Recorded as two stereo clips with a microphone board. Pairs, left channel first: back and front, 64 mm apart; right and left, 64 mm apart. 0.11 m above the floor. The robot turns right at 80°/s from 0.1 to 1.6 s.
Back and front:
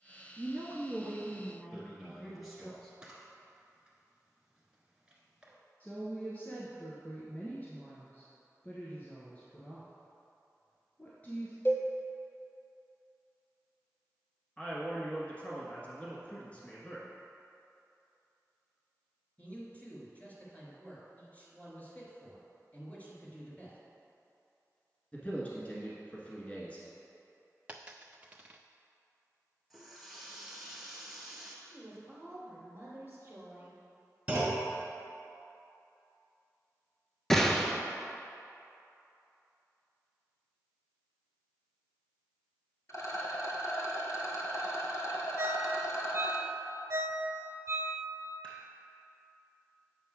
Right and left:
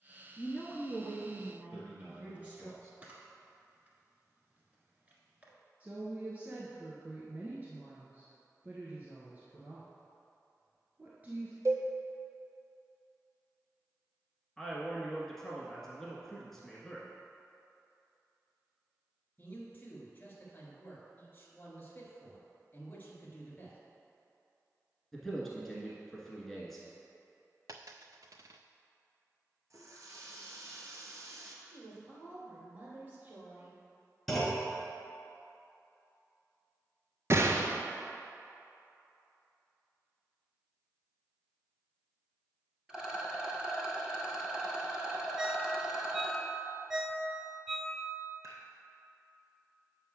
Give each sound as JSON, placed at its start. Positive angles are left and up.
{"t": 0.4, "sound": "a woman speaking", "azimuth_deg": -20, "distance_m": 1.1}
{"t": 1.7, "sound": "a man speaking", "azimuth_deg": 100, "distance_m": 1.9}
{"t": 3.0, "sound": "a camera shutter", "azimuth_deg": 60, "distance_m": 1.3}
{"t": 5.8, "sound": "a woman speaking", "azimuth_deg": 135, "distance_m": 1.3}
{"t": 11.7, "sound": "a cowbell", "azimuth_deg": 130, "distance_m": 0.9}
{"t": 14.6, "sound": "a man speaking", "azimuth_deg": -165, "distance_m": 1.4}
{"t": 19.4, "sound": "a man speaking", "azimuth_deg": -130, "distance_m": 1.8}
{"t": 25.1, "sound": "a man speaking", "azimuth_deg": -170, "distance_m": 1.3}
{"t": 27.7, "sound": "a dropped coin", "azimuth_deg": 65, "distance_m": 0.6}
{"t": 29.7, "sound": "a running tap", "azimuth_deg": 90, "distance_m": 1.3}
{"t": 31.6, "sound": "a woman speaking", "azimuth_deg": 50, "distance_m": 2.0}
{"t": 34.3, "sound": "a clunk", "azimuth_deg": 0, "distance_m": 1.7}
{"t": 37.3, "sound": "a gunshot", "azimuth_deg": 100, "distance_m": 0.6}
{"t": 42.9, "sound": "a rattle", "azimuth_deg": 170, "distance_m": 1.2}
{"t": 45.4, "sound": "a ringtone", "azimuth_deg": 10, "distance_m": 0.6}
{"t": 48.4, "sound": "dishes clattering", "azimuth_deg": 110, "distance_m": 1.7}